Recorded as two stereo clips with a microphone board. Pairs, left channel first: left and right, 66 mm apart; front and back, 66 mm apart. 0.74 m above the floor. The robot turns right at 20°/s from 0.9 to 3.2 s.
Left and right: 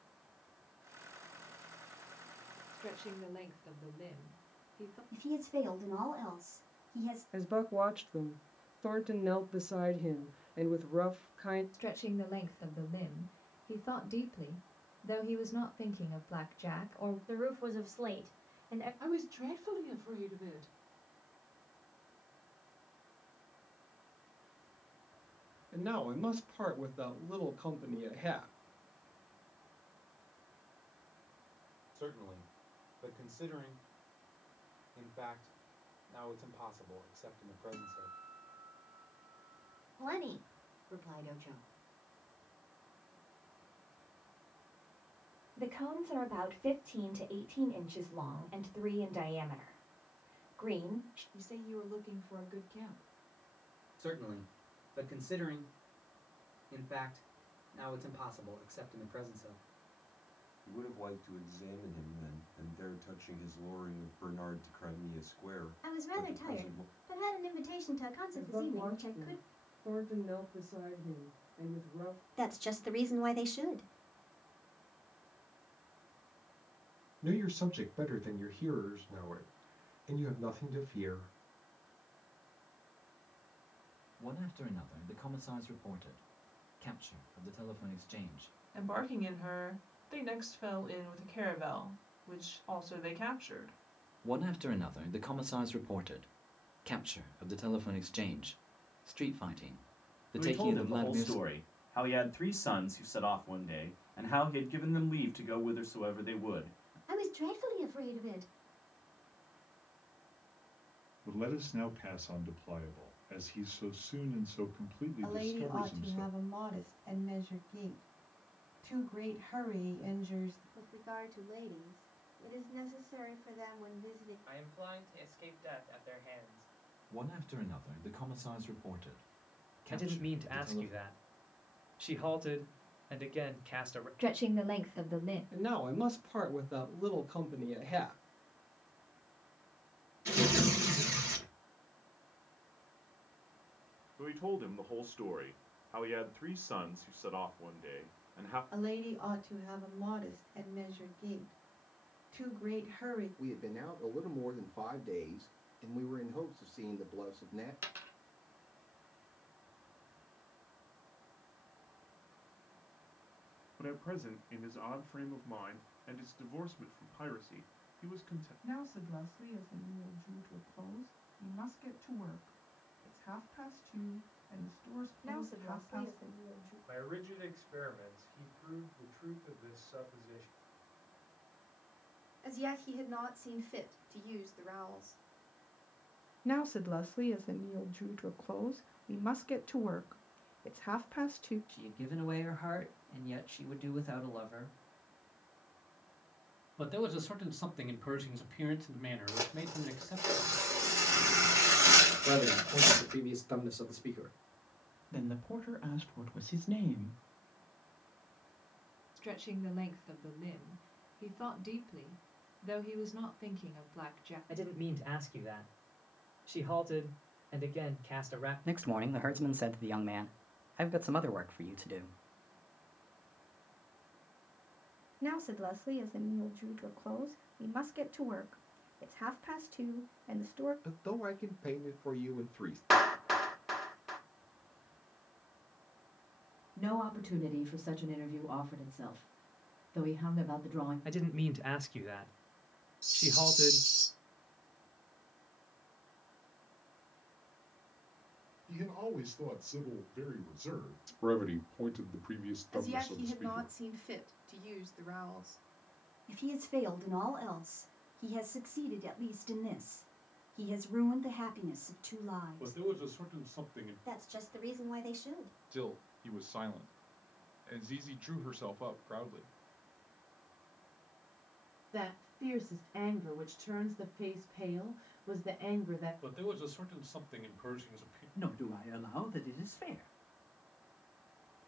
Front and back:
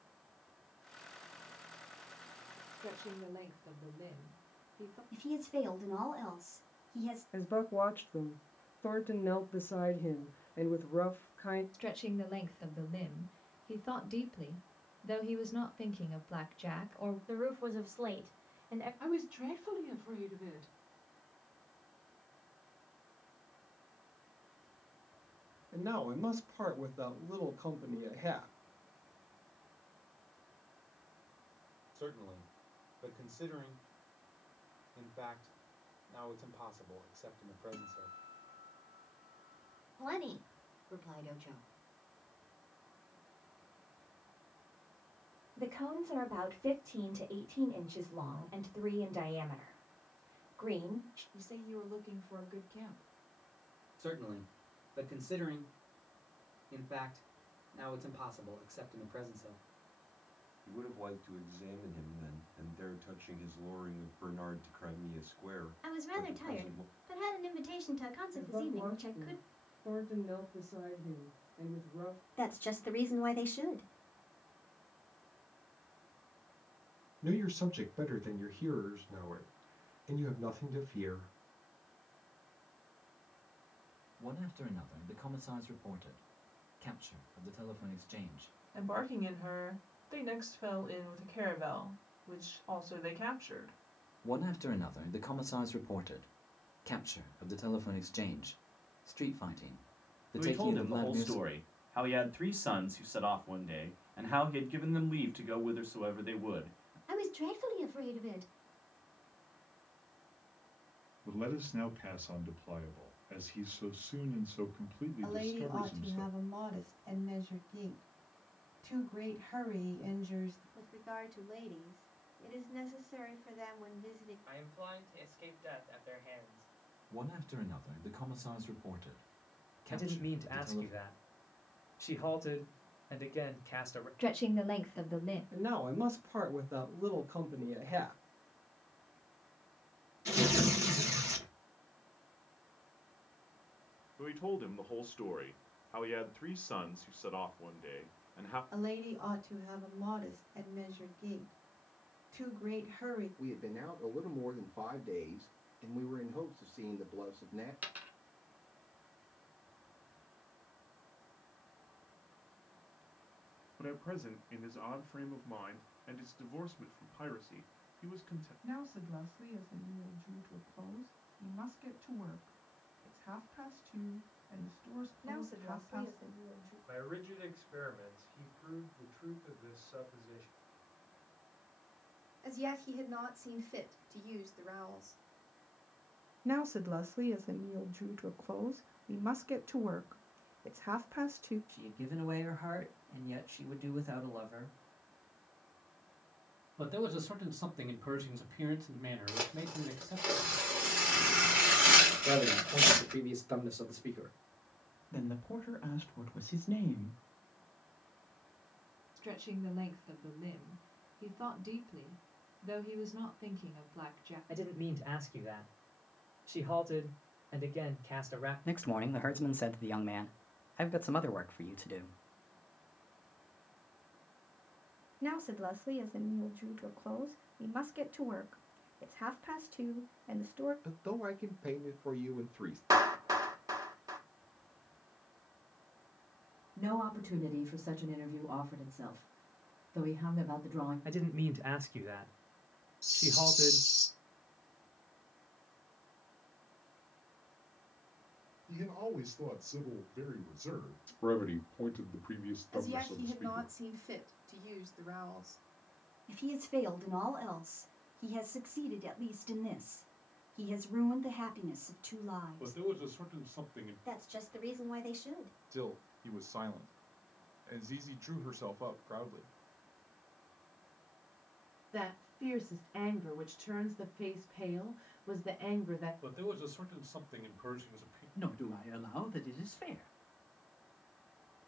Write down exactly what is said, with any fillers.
Stretching the length of the limb, he thought... If he has failed in all else, he has... As Buck watched them, Thornton knelt beside him, and with rough, kind... Stretching the length of the limb, he thought deeply, though he was not thinking of Black Jack, or... The roof was of slate, and... I was dreadfully afraid of it. And now I must part with that little company I have. Certainly, but considering, in fact, now it's impossible, except in the presence of... Plenty, replied Ocho. The cones are about fifteen to eighteen inches long and three in diameter. Green... You say you were looking for a good camp? Certainly, but considering, in fact, now it's impossible, except in the presence of... He would have liked to examine him then, and there touching his luring of Bernard to Crimea Square. I was rather tired, but had an invitation to a concert this evening, which I could... Thornton knelt beside him, and with rough... That's just the reason why they should. Know your subject better than your hearers know it, and you have nothing to fear. One after another, the commissars reported capture of the telephone exchange. Embarking in her, they next fell in with a caravel, which also they captured. One after another, the commissars reported capture of the telephone exchange, street fighting, the so taking told of the whole story, how he had three sons who set off one day, and how he had given them leave to go whithersoever they would. I was dreadfully afraid of it. But let us now pass on to Pliable, as he so soon and so completely discovers himself. A lady ought to himself. have a modest and measured gait. Too great hurry injures. With regard to ladies, it is necessary for them when visiting... I am flying to escape death at their hands. One after another, the commissars reported. I didn't mean to ask you that. She halted, and again cast a... Stretching the length of the limb. And now I must part with that little company I have. So he told him the whole story, how he had three sons who set off one day, and how... A lady ought to have a modest and measured gait. Too great hurry... We had been out a little more than five days, and we were in hopes of seeing the bluffs of Nat... But at present, in his odd frame of mind, and its divorcement from piracy, he was content. Now, said Leslie, as the meal drew to a close, we must get to work. It's half past two, and the stores close at half past... By rigid experiments, he proved the truth of this supposition. As yet he had not seen fit to use the rowels. Now, said Leslie, as the meal drew to a close, we must get to work. It's half past two. She had given away her heart, and yet she would do without a lover. But there was a certain something in Pershing's appearance and manner which made him an exception. Rather, pointing to the previous dumbness of the speaker. Then the porter asked what was his name. Stretching the length of the limb, he thought deeply, though he was not thinking of Black Jack. I didn't mean to ask you that. She halted, and again cast a rap. Next morning, the herdsman said to the young man, I've got some other work for you to do. Now, said Leslie, as the meal drew to a close, we must get to work. It's half past two, and the store... But though I can paint it for you in three... No opportunity for such an interview offered itself, though he hung about the drawing... I didn't mean to ask you that. She halted... He had always thought Sybil very reserved. Brevity pointed the previous dumbness of the speaker. As yet he had not seen fit to use the rowels. If he has failed in all else, he has succeeded at least in this. He has ruined the happiness of two lives. But there was a certain something in... That's just the reason why they should. Still, he was silent, and Zizi drew herself up proudly. That fiercest anger which turns the face pale was the anger that... But there was a certain something in Pershing's opinion. Nor do I allow that it is fair.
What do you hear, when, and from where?
2.7 s a woman speaking: 160° left, 1.1 m; by 5.0 s 170° left, 1.1 m
5.1 s a woman speaking: 95° right, 1.4 m
7.3 s a woman speaking: 20° right, 0.6 m
11.7 s a woman speaking: 75° left, 1.0 m
17.3 s a woman speaking: 130° right, 1.6 m
19.0 s a woman speaking: 120° right, 2.5 m
25.7 s a man speaking: 160° right, 0.9 m
31.9 s a man speaking: 140° right, 2.5 m
37.7 s a guitar: 135° right, 3 m
40.0 s a woman speaking: 115° right, 1.4 m
45.6 s a woman speaking: 155° right, 1.7 m
51.3 s a woman speaking: 145° right, 2 m
54.0 s a man speaking: 155° right, 2.5 m
60.7 s a man speaking: 120° left, 1.1 m
65.8 s a woman speaking: 90° left, 1.3 m
68.3 s a woman speaking: 130° right, 1.5 m
72.4 s a woman speaking: 5° left, 1.0 m
77.2 s a man speaking: 140° right, 2.5 m
84.2 s a man speaking: 140° left, 1.0 m
88.7 s a woman speaking: 165° right, 1.8 m
94.2 s a man speaking: 15° right, 0.8 m
100.4 s a man speaking: 125° left, 1.2 m
107.1 s a woman speaking: 125° right, 1.8 m
111.2 s a man speaking: 135° right, 1.1 m
115.2 s a woman speaking: 145° right, 3 m
120.8 s a woman speaking: 100° right, 1.4 m
124.5 s a man speaking: 130° right, 2 m
127.1 s a man speaking: 150° right, 1.8 m
129.9 s a man speaking: 20° right, 0.9 m
134.2 s a woman speaking: 55° right, 0.7 m
135.5 s a man speaking: 165° right, 0.8 m
140.2 s tearing paper: 140° right, 1.8 m
144.2 s a man speaking: 55° right, 0.8 m
148.7 s a woman speaking: 155° right, 1.7 m
153.4 s a man speaking: 170° left, 1.0 m
157.8 s a dropped coin: 130° right, 0.9 m
163.8 s a man speaking: 50° left, 0.6 m
168.6 s a woman speaking: 125° left, 1.4 m
175.2 s a woman speaking: 150° right, 2 m
176.9 s a man speaking: 120° right, 3 m
182.4 s a woman speaking: 150° right, 1.6 m
186.4 s a woman speaking: 145° left, 0.6 m
191.7 s a man speaking: 150° left, 1.3 m
196.8 s a man speaking: straight behind, 1.5 m
199.3 s tearing paper: 115° right, 1.3 m
202.1 s a man speaking: 135° right, 2 m
205.1 s a woman speaking: 30° left, 0.9 m
209.2 s a woman speaking: 175° right, 1.5 m
214.5 s a man speaking: 145° right, 1.7 m
218.7 s a man speaking: 45° right, 0.5 m
225.2 s a woman speaking: 130° right, 0.8 m
230.8 s a man speaking: 135° left, 0.6 m
232.9 s a clap: 175° right, 0.9 m
236.8 s a woman speaking: 160° right, 1.2 m
241.1 s a man speaking: 175° left, 0.6 m
243.0 s a rattle: 145° right, 3 m
248.7 s a man speaking: 160° right, 1.5 m
251.1 s a man speaking: 5° left, 0.7 m
252.7 s a woman speaking: 160° right, 1.3 m
256.3 s a woman speaking: 135° right, 1.3 m
262.6 s a man speaking: 130° right, 1.2 m
264.1 s a woman speaking: 125° right, 2 m
265.7 s a man speaking: 155° right, 0.7 m
271.9 s a woman speaking: 110° right, 2 m
276.2 s a man speaking: 170° right, 1.4 m
278.4 s a man speaking: 55° left, 1.1 m